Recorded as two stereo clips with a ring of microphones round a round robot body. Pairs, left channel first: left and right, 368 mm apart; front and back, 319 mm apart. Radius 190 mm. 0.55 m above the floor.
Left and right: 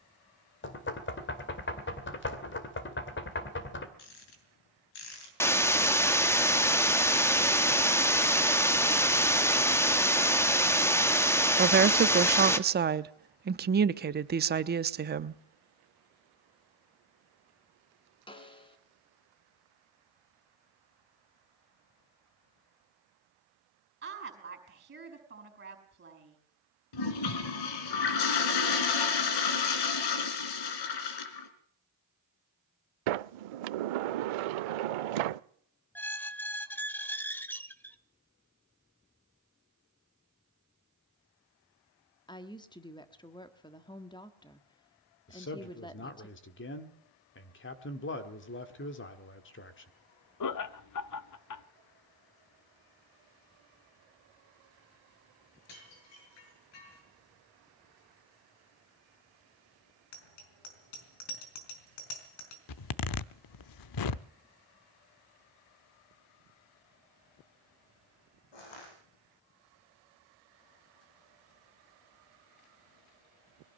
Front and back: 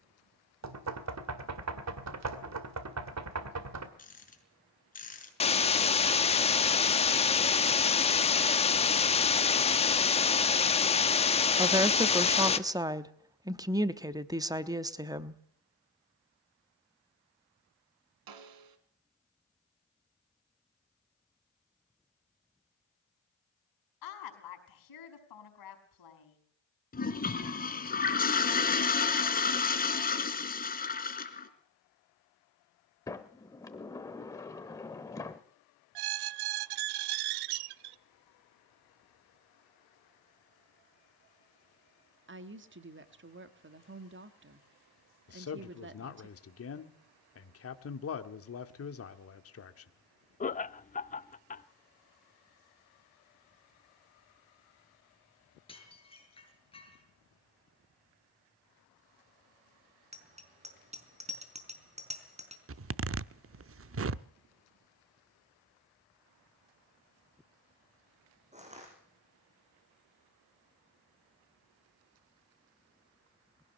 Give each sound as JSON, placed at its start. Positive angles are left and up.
{"t": 0.6, "sound": "knocking", "azimuth_deg": 150, "distance_m": 2.5}
{"t": 4.0, "sound": "a rattle", "azimuth_deg": 65, "distance_m": 6.5}
{"t": 5.4, "sound": "a hiss", "azimuth_deg": 20, "distance_m": 1.2}
{"t": 11.6, "sound": "a woman speaking", "azimuth_deg": -115, "distance_m": 0.8}
{"t": 18.3, "sound": "a snare drum", "azimuth_deg": 165, "distance_m": 2.0}
{"t": 24.0, "sound": "a woman speaking", "azimuth_deg": -25, "distance_m": 5.5}
{"t": 26.9, "sound": "a toilet flushing", "azimuth_deg": 65, "distance_m": 3.0}
{"t": 33.1, "sound": "a sliding door", "azimuth_deg": -80, "distance_m": 0.6}
{"t": 36.0, "sound": "a squeak", "azimuth_deg": 175, "distance_m": 0.5}
{"t": 42.3, "sound": "a woman speaking", "azimuth_deg": 160, "distance_m": 1.4}
{"t": 45.3, "sound": "a man speaking", "azimuth_deg": 35, "distance_m": 1.6}
{"t": 50.4, "sound": "laughter", "azimuth_deg": 60, "distance_m": 1.0}
{"t": 55.7, "sound": "dishes clattering", "azimuth_deg": 75, "distance_m": 7.0}
{"t": 60.1, "sound": "a bicycle bell", "azimuth_deg": 110, "distance_m": 4.5}
{"t": 62.7, "sound": "a zipper", "azimuth_deg": 130, "distance_m": 0.6}
{"t": 68.5, "sound": "crushing", "azimuth_deg": 110, "distance_m": 6.0}